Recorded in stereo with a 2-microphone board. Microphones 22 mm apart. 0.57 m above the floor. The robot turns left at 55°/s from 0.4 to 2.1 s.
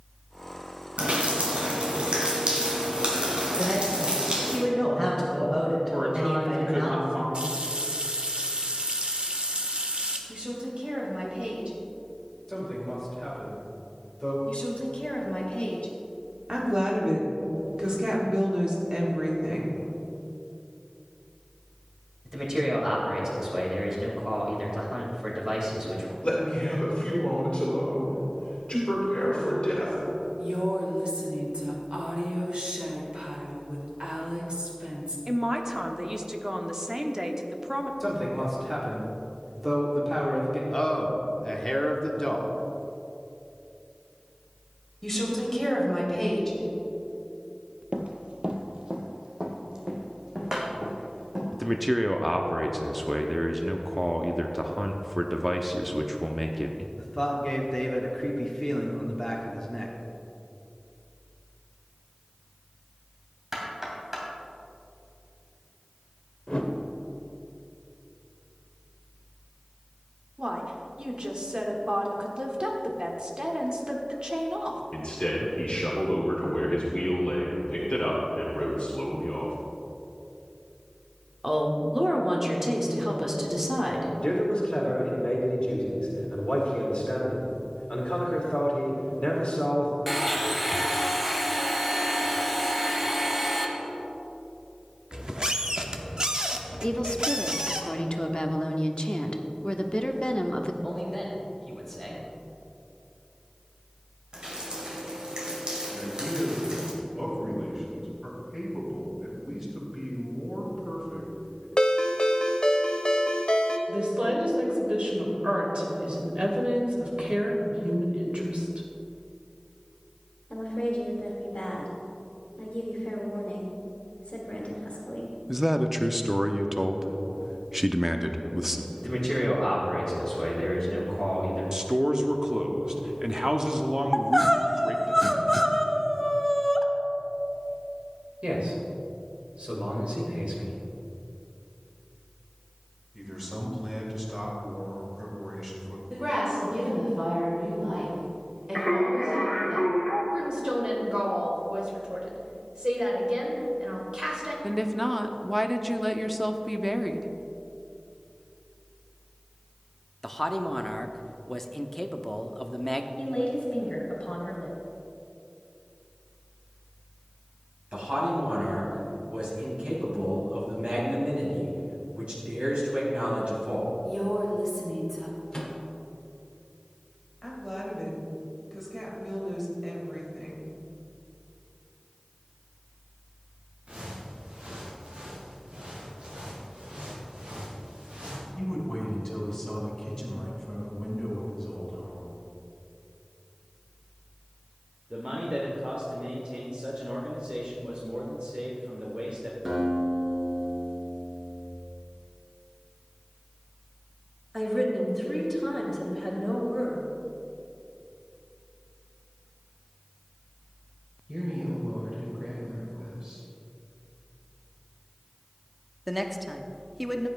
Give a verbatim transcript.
He would know how to go about it. Or a time you could not find. You shall take care of my page. Something must happen. Though you shall take care of my page. I'm glad of it, because Captain Bill knows everything. If the material operates this way, there is no call either to hunt for devices which will... Let me have a few moments alone to prepare for death. You're listening to Audio Shadow Pile with Alex Spence. In my time, they used to go on the same day to the prom... Something must happen, though the power of... Oh, the hair of the dog. You shall take care of my page. If the material operates in this way, there is no call either to hunt for devices which will make it... The thought gave David a creepy feeling on the back of his neck. Why, you just said a body could lift up the bedstead and slip the chain off. Instead, he shuffled over to where his wheel lay, picked it up, and rode slowly off. Oh, Laura wants your taste to help us to decide. David was clever in maidenly duties and wifely understanding, and Connachar thought he never saw... Evil spirits, according to a Babylonian chant, were the bitter venom of the... Only then, he would say. And you, love relations, are capable at least of being more perfect. The slightest exhibition of art is an evidence of care and human interest. I'm afraid you had better be bad. I give you fair warning, said Brandon huskily. Is that a true story you told? She demanded with... The material operates this way. There is no call either. Stores were closed, and houses along the route were draped. Yes, so long as he pays me. Either some plan to stop war or preparation for... The grass had given the fire a new life, and what was after that? Brimstone and gall, the voice retorted. Say that again, and I'll cast it. And if not, why did you let yourself be buried? The haughty monarch was incapable of the mag... He laid his finger upon her lip. The haughty monarch was incapable of the magnanimity which dares to acknowledge a fault. You're listening to... I'm glad of it, because Captain Bill knows everything. He would wait until he saw the kitchen light from the window of his old home. The money that it cost to maintain such an organization was more than saved from the waste that... I've written him three times and had no word. Hear me, O Lord, and grant my request. The next time, he would...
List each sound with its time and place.
1.0 s dripping: 70° right, 2.5 m; by 4.6 s 135° right, 2.5 m
3.6 s a woman speaking: 20° right (ahead or behind), 3 m
5.9 s a man speaking: 40° right (ahead or behind), 3 m
7.3 s a running tap: 55° right (ahead or behind), 0.9 m
10.3 s a woman speaking: 55° right (ahead or behind), 3 m
12.5 s a man speaking: 20° left (ahead or behind), 2.5 m
14.5 s a woman speaking: 65° left (ahead or behind), 2.5 m
16.5 s a woman speaking: 45° right (ahead or behind), 1.7 m
22.2 s a man speaking: 30° right (ahead or behind), 3 m
26.2 s a man speaking: 60° left (ahead or behind), 2 m
30.4 s a woman speaking: 55° right (ahead or behind), 2.5 m
35.3 s a man speaking: 25° right (ahead or behind), 0.9 m
38.0 s a man speaking: 10° right (ahead or behind), 1.6 m
40.7 s a man speaking: 30° left (ahead or behind), 1.0 m
45.0 s a woman speaking: 20° left (ahead or behind), 2.5 m
47.9 s running footsteps: 55° right (ahead or behind), 0.9 m; by 51.4 s 20° right (ahead or behind), 3 m
51.5 s a man speaking: 10° right (ahead or behind), 0.6 m
57.0 s a man speaking: 20° left (ahead or behind), 1.1 m
63.5 s knocking: 15° right (ahead or behind), 2.5 m
66.5 s a whoosh: 55° left (ahead or behind), 1.0 m
70.4 s a woman speaking: 50° right (ahead or behind), 1.3 m
74.9 s a man speaking: 55° left (ahead or behind), 1.4 m
81.4 s a woman speaking: 20° right (ahead or behind), 1.4 m
84.2 s a man speaking: 55° left (ahead or behind), 2 m
90.1 s a blender: 5° right (ahead or behind), 1.1 m
95.1 s a squeak: 40° right (ahead or behind), 0.7 m
96.8 s a woman speaking: 45° left (ahead or behind), 0.8 m
100.8 s a man speaking: 10° left (ahead or behind), 4 m
104.3 s dripping: 40° right (ahead or behind), 2 m
105.9 s a man speaking: 25° right (ahead or behind), 3.5 m
111.8 s a ringtone: 50° left (ahead or behind), 0.8 m
113.9 s a woman speaking: 60° right (ahead or behind), 2 m
120.5 s a woman speaking: 70° left (ahead or behind), 1.9 m
125.5 s a man speaking: 15° right (ahead or behind), 0.6 m
129.0 s a man speaking: 10° left (ahead or behind), 2.5 m
131.7 s a man speaking: 35° right (ahead or behind), 0.9 m
134.1 s crying: 5° left (ahead or behind), 0.7 m
138.4 s a man speaking: 65° right (ahead or behind), 3 m
143.1 s a man speaking: 20° right (ahead or behind), 3 m
146.1 s a woman speaking: 30° right (ahead or behind), 2.5 m
148.8 s singing: 10° left (ahead or behind), 1.4 m
150.3 s a woman speaking: 40° right (ahead or behind), 2.5 m
154.6 s a woman speaking: 5° right (ahead or behind), 0.6 m
160.2 s a man speaking: 20° left (ahead or behind), 0.7 m
163.2 s a woman speaking: 70° left (ahead or behind), 2.5 m
167.9 s a man speaking: 55° right (ahead or behind), 3 m
174.0 s a woman speaking: centre (ahead or behind), 2.0 m
175.5 s a microwave: 35° left (ahead or behind), 1.6 m
177.4 s a woman speaking: 5° right (ahead or behind), 3 m
183.9 s footsteps: 60° right (ahead or behind), 3 m
188.6 s a man speaking: 20° left (ahead or behind), 3 m
195.1 s a man speaking: 55° right (ahead or behind), 1.3 m
199.7 s a guitar: 5° right (ahead or behind), 3 m
204.5 s a woman speaking: centre (ahead or behind), 3 m
211.3 s a man speaking: 45° right (ahead or behind), 1.8 m
216.1 s a woman speaking: 5° right (ahead or behind), 0.7 m